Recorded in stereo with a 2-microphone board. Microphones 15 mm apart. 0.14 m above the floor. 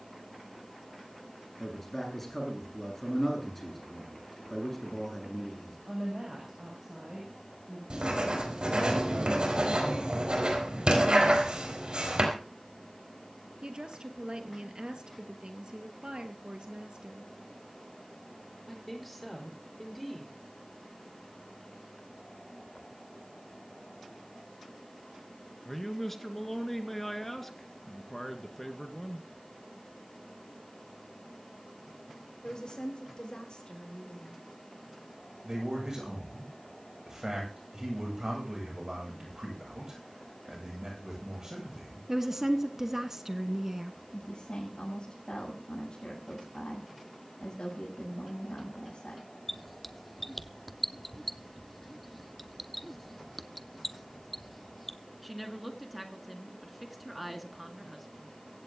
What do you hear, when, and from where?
1.6 s a man speaking: 15° left (ahead or behind), 9 m
5.9 s a woman speaking: 20° right (ahead or behind), 6.5 m
7.9 s writing: 70° right (ahead or behind), 5 m
13.6 s a woman speaking: 65° right (ahead or behind), 2.5 m
18.7 s a woman speaking: 10° left (ahead or behind), 4.5 m
25.6 s a man speaking: 20° left (ahead or behind), 1.7 m
32.4 s a woman speaking: 55° left (ahead or behind), 6 m
35.4 s a man speaking: 35° right (ahead or behind), 9 m
42.1 s a woman speaking: 20° right (ahead or behind), 1.2 m
44.1 s a woman speaking: 80° left, 8 m
49.5 s a squeak: 10° left (ahead or behind), 0.7 m
55.2 s a woman speaking: centre (ahead or behind), 1.9 m